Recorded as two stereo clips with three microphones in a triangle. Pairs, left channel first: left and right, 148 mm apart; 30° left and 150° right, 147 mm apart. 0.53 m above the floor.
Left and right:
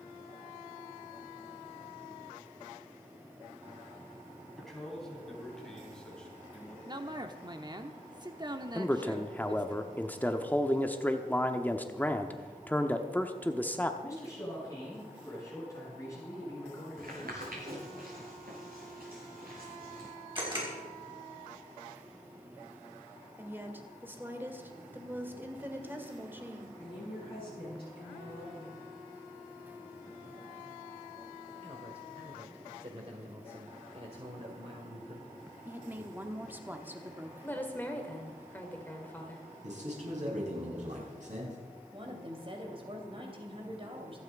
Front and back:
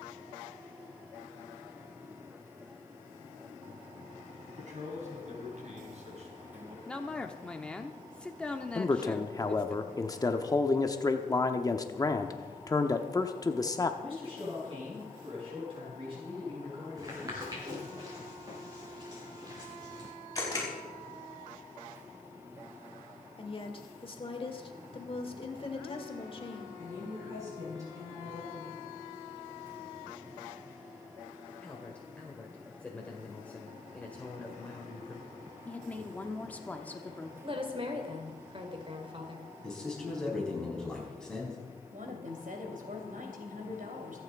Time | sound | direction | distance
4.6 | a man speaking | straight behind | 4.5 m
6.9 | a man speaking | 50° right | 0.8 m
8.8 | a man speaking | 30° left | 0.9 m
14.0 | a man speaking | 155° left | 6 m
17.0 | footsteps | 85° right | 7.5 m
20.4 | a camera shutter | 35° right | 4.5 m
23.4 | a woman speaking | 15° right | 1.7 m
26.8 | a woman speaking | 145° left | 7.5 m
31.6 | a man speaking | 50° right | 1.7 m
35.7 | a woman speaking | 35° right | 1.1 m
37.4 | a woman speaking | 165° left | 2 m
39.6 | a man speaking | 55° right | 5 m
41.9 | a woman speaking | 140° right | 3 m